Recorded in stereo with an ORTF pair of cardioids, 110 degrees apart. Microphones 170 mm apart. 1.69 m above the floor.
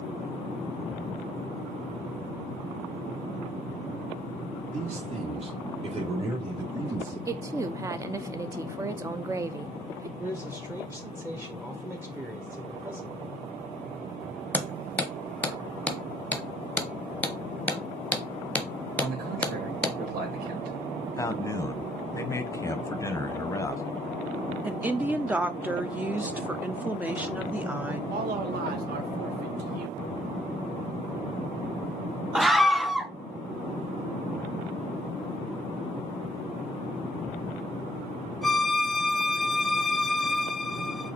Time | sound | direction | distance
4.7 | a man speaking | 45° right | 2.5 m
7.3 | a woman speaking | 20° right | 0.9 m
10.2 | a man speaking | 15° right | 1.3 m
14.5 | hammering | 10° left | 1.1 m
19.0 | a man speaking | 65° right | 3 m
21.1 | a man speaking | 15° left | 1.1 m
24.6 | a woman speaking | 10° right | 0.8 m
28.1 | a man speaking | 65° right | 1.5 m
32.4 | a scream | straight ahead | 0.9 m
38.4 | a violin | straight ahead | 0.9 m